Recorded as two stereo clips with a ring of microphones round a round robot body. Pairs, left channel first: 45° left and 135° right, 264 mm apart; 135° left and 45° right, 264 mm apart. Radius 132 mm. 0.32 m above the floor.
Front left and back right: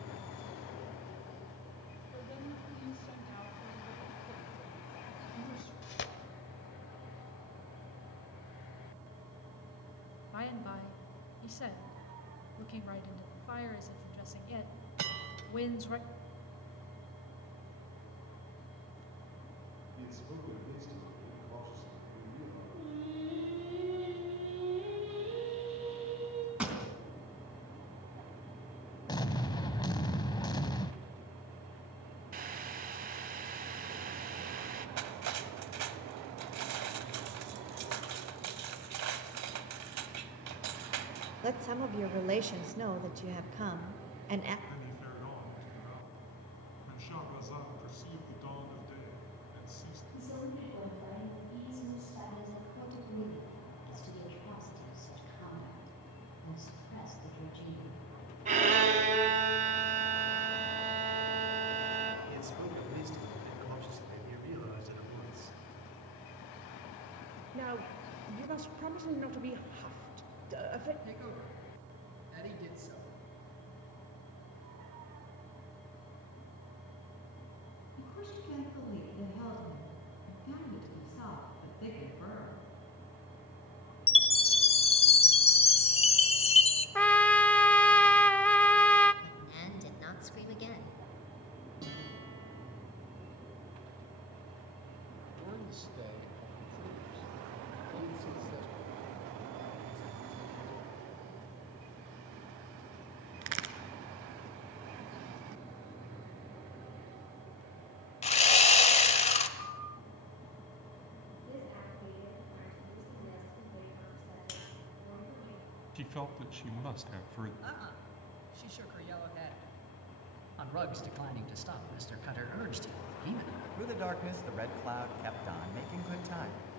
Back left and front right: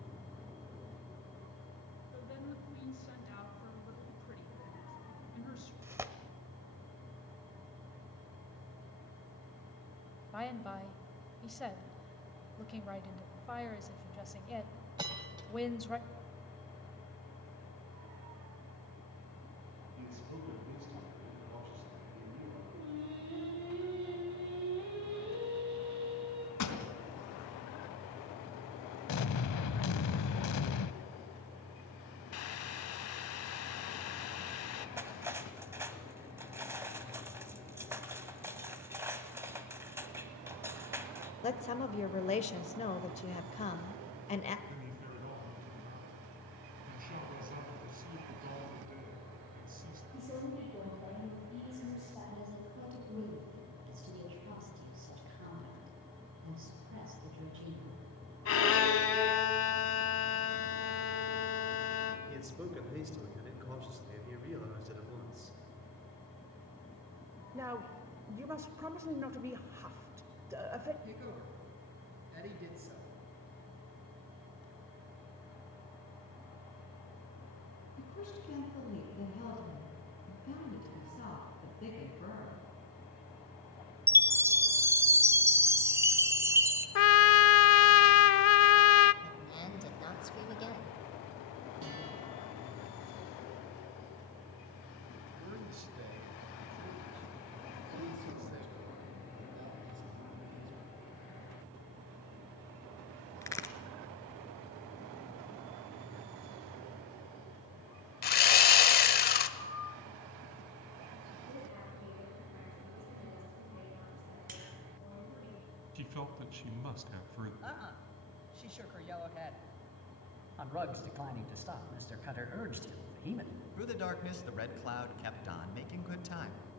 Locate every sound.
2.1 s a woman speaking: 110° left, 2.0 m
5.8 s tearing paper: 30° left, 1.0 m
10.3 s a woman speaking: 45° left, 1.4 m
15.0 s a bell: 115° right, 1.9 m
19.9 s a man speaking: 55° right, 9.5 m
22.7 s singing: 70° right, 6 m
26.6 s a pop: 140° left, 4 m
29.1 s an explosion: 120° left, 0.9 m
32.3 s boiling: 165° left, 1.2 m
35.0 s cutlery clinking: 125° right, 1.2 m
41.4 s a woman speaking: 175° right, 1.0 m
44.7 s a man speaking: 10° left, 3 m
50.1 s a woman speaking: 45° left, 8.5 m
52.3 s a woman speaking: straight ahead, 8 m
58.5 s a violin: 165° left, 3 m
62.3 s a man speaking: 125° right, 4 m
67.5 s a woman speaking: 115° right, 1.1 m
71.0 s a woman speaking: 100° right, 5.5 m
78.0 s a woman speaking: 75° left, 4 m
84.1 s a chime: 20° left, 1.0 m
87.0 s a trumpet: 130° left, 0.6 m
89.2 s a woman speaking: 70° left, 1.9 m
91.8 s a guitar: 60° right, 10 m
95.4 s a man speaking: 65° right, 2.0 m
97.9 s a man speaking: 95° right, 9 m
103.4 s a crack: 145° right, 1.5 m
108.2 s sawing: 100° left, 1.3 m
109.6 s a piano: 60° left, 2.5 m
111.5 s a woman speaking: 60° right, 9.5 m
114.5 s a buzzer: 15° left, 3 m
116.0 s a man speaking: 50° right, 1.7 m
117.6 s a woman speaking: 130° right, 2 m
120.6 s a man speaking: 125° right, 2.5 m
123.8 s a man speaking: 145° left, 1.9 m